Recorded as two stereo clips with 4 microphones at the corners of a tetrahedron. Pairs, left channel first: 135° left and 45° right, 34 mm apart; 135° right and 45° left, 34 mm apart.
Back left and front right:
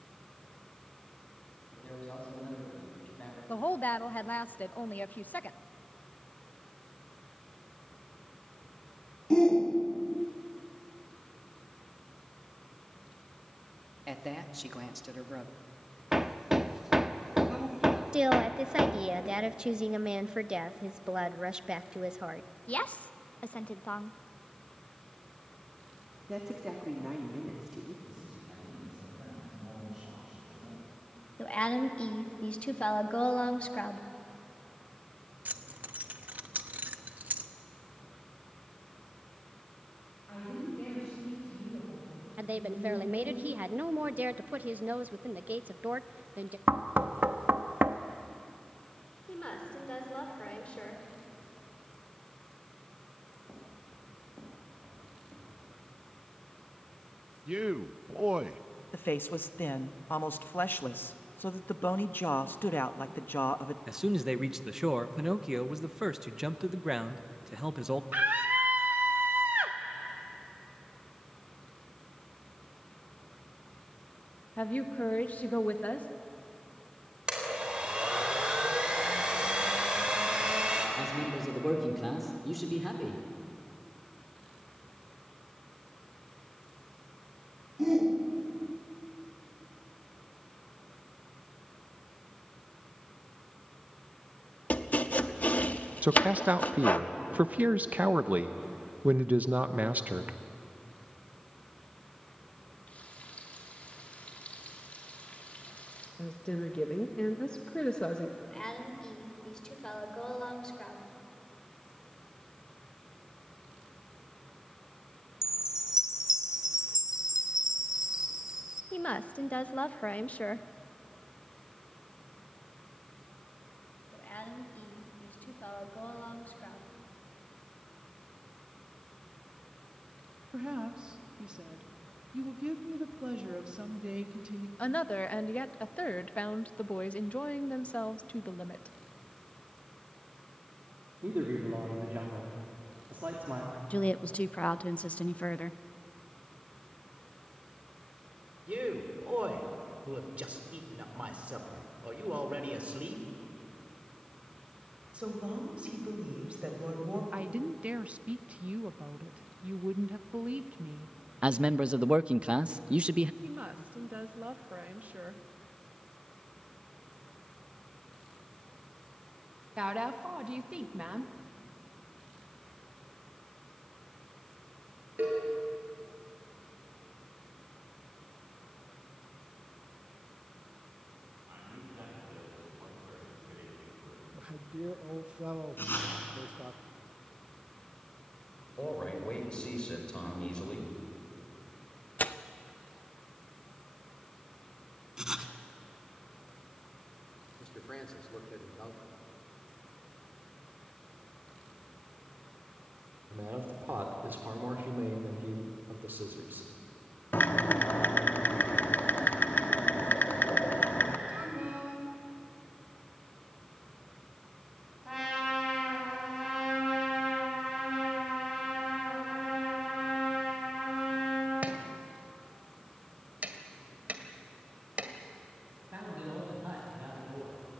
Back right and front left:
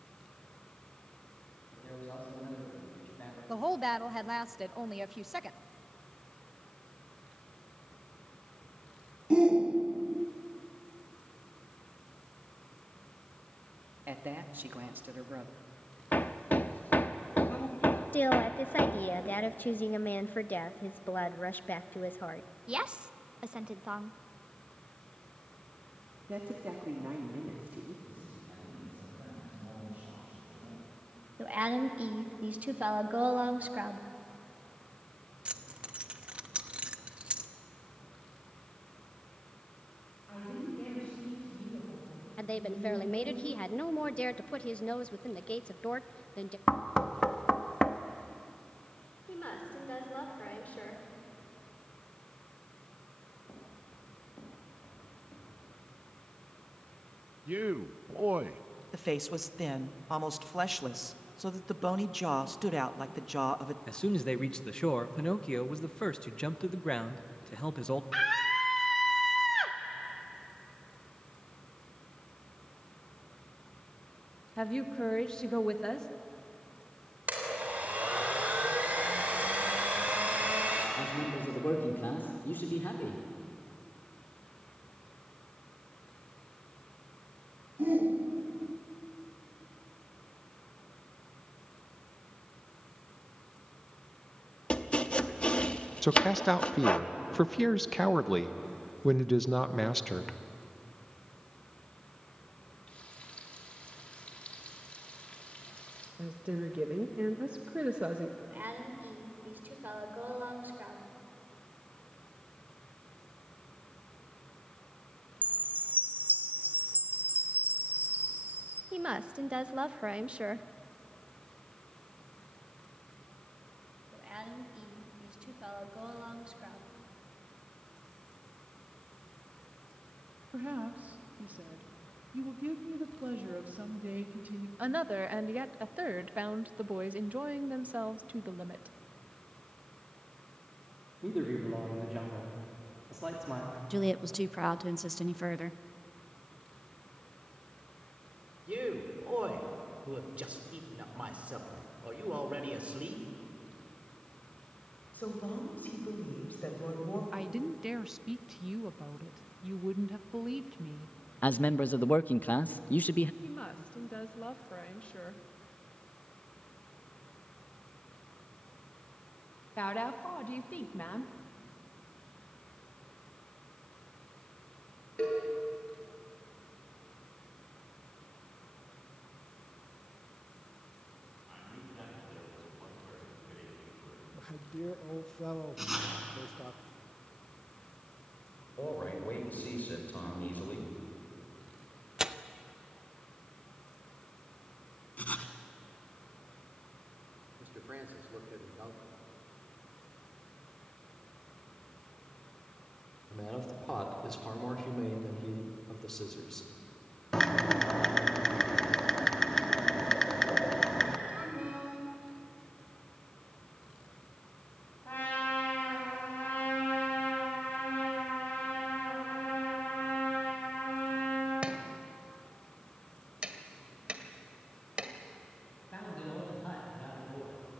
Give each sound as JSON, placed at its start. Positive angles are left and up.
{"t": 1.7, "sound": "a man speaking", "azimuth_deg": -175, "distance_m": 7.0}
{"t": 3.5, "sound": "a woman speaking", "azimuth_deg": 125, "distance_m": 0.5}
{"t": 9.3, "sound": "a shout", "azimuth_deg": 85, "distance_m": 0.5}
{"t": 14.1, "sound": "a man speaking", "azimuth_deg": 45, "distance_m": 1.5}
{"t": 16.1, "sound": "hammering", "azimuth_deg": -120, "distance_m": 0.7}
{"t": 18.1, "sound": "a woman speaking", "azimuth_deg": -115, "distance_m": 0.8}
{"t": 22.7, "sound": "a woman speaking", "azimuth_deg": 100, "distance_m": 0.7}
{"t": 26.3, "sound": "a woman speaking", "azimuth_deg": 30, "distance_m": 2.0}
{"t": 28.1, "sound": "a man speaking", "azimuth_deg": 25, "distance_m": 7.0}
{"t": 31.4, "sound": "a woman speaking", "azimuth_deg": 80, "distance_m": 1.6}
{"t": 35.5, "sound": "keys jangling", "azimuth_deg": -10, "distance_m": 0.9}
{"t": 40.3, "sound": "a woman speaking", "azimuth_deg": 175, "distance_m": 5.5}
{"t": 42.4, "sound": "a woman speaking", "azimuth_deg": -80, "distance_m": 0.8}
{"t": 46.7, "sound": "knocking", "azimuth_deg": -70, "distance_m": 0.7}
{"t": 49.3, "sound": "a woman speaking", "azimuth_deg": -175, "distance_m": 4.0}
{"t": 53.5, "sound": "footsteps", "azimuth_deg": -125, "distance_m": 7.5}
{"t": 57.5, "sound": "a man speaking", "azimuth_deg": 15, "distance_m": 0.6}
{"t": 58.9, "sound": "a man speaking", "azimuth_deg": 130, "distance_m": 0.9}
{"t": 63.9, "sound": "a man speaking", "azimuth_deg": -110, "distance_m": 0.9}
{"t": 68.1, "sound": "a scream", "azimuth_deg": -50, "distance_m": 0.6}
{"t": 74.6, "sound": "a woman speaking", "azimuth_deg": 165, "distance_m": 1.5}
{"t": 77.3, "sound": "a blender", "azimuth_deg": 15, "distance_m": 4.0}
{"t": 81.0, "sound": "a man speaking", "azimuth_deg": -135, "distance_m": 2.0}
{"t": 87.8, "sound": "a shout", "azimuth_deg": 30, "distance_m": 1.2}
{"t": 94.7, "sound": "chopping", "azimuth_deg": 175, "distance_m": 0.8}
{"t": 96.0, "sound": "a man speaking", "azimuth_deg": -50, "distance_m": 0.8}
{"t": 102.9, "sound": "frying", "azimuth_deg": 180, "distance_m": 3.0}
{"t": 106.2, "sound": "a woman speaking", "azimuth_deg": 80, "distance_m": 1.1}
{"t": 108.4, "sound": "a woman speaking", "azimuth_deg": 65, "distance_m": 3.0}
{"t": 115.4, "sound": "a chime", "azimuth_deg": 25, "distance_m": 2.0}
{"t": 118.9, "sound": "a woman speaking", "azimuth_deg": 95, "distance_m": 0.8}
{"t": 124.1, "sound": "a woman speaking", "azimuth_deg": 105, "distance_m": 2.0}
{"t": 130.5, "sound": "a woman speaking", "azimuth_deg": 15, "distance_m": 1.5}
{"t": 134.8, "sound": "a woman speaking", "azimuth_deg": 85, "distance_m": 0.7}
{"t": 141.2, "sound": "a man speaking", "azimuth_deg": -30, "distance_m": 2.5}
{"t": 143.9, "sound": "a woman speaking", "azimuth_deg": 145, "distance_m": 0.6}
{"t": 148.7, "sound": "a man speaking", "azimuth_deg": 0, "distance_m": 3.5}
{"t": 155.1, "sound": "a woman speaking", "azimuth_deg": -100, "distance_m": 4.5}
{"t": 157.3, "sound": "a woman speaking", "azimuth_deg": -25, "distance_m": 0.6}
{"t": 161.4, "sound": "a man speaking", "azimuth_deg": -105, "distance_m": 0.5}
{"t": 163.4, "sound": "a woman speaking", "azimuth_deg": -85, "distance_m": 1.4}
{"t": 169.8, "sound": "a woman speaking", "azimuth_deg": -105, "distance_m": 1.2}
{"t": 175.2, "sound": "a cowbell", "azimuth_deg": -80, "distance_m": 8.5}
{"t": 181.5, "sound": "a man speaking", "azimuth_deg": -50, "distance_m": 9.5}
{"t": 184.3, "sound": "a man speaking", "azimuth_deg": -70, "distance_m": 0.8}
{"t": 185.8, "sound": "writing", "azimuth_deg": 130, "distance_m": 4.5}
{"t": 188.8, "sound": "a man speaking", "azimuth_deg": -165, "distance_m": 5.0}
{"t": 192.2, "sound": "tearing paper", "azimuth_deg": 115, "distance_m": 0.7}
{"t": 195.2, "sound": "writing", "azimuth_deg": -115, "distance_m": 1.4}
{"t": 197.6, "sound": "a man speaking", "azimuth_deg": 65, "distance_m": 3.0}
{"t": 203.3, "sound": "a man speaking", "azimuth_deg": -55, "distance_m": 3.5}
{"t": 207.3, "sound": "typing on a keyboard", "azimuth_deg": 150, "distance_m": 1.3}
{"t": 211.3, "sound": "a woman speaking", "azimuth_deg": -5, "distance_m": 5.5}
{"t": 215.1, "sound": "a trumpet", "azimuth_deg": -130, "distance_m": 7.5}
{"t": 221.6, "sound": "chopping", "azimuth_deg": -10, "distance_m": 2.0}
{"t": 225.9, "sound": "a man speaking", "azimuth_deg": -75, "distance_m": 6.5}